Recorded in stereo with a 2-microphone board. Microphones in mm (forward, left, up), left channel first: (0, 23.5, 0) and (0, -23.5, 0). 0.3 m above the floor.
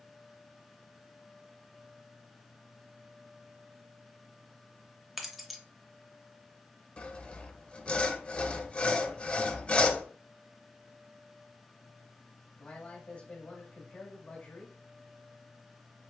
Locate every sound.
5.2 s keys jangling: centre (ahead or behind), 0.7 m
7.0 s sawing: 25° left (ahead or behind), 0.5 m
12.6 s a man speaking: 35° left (ahead or behind), 1.6 m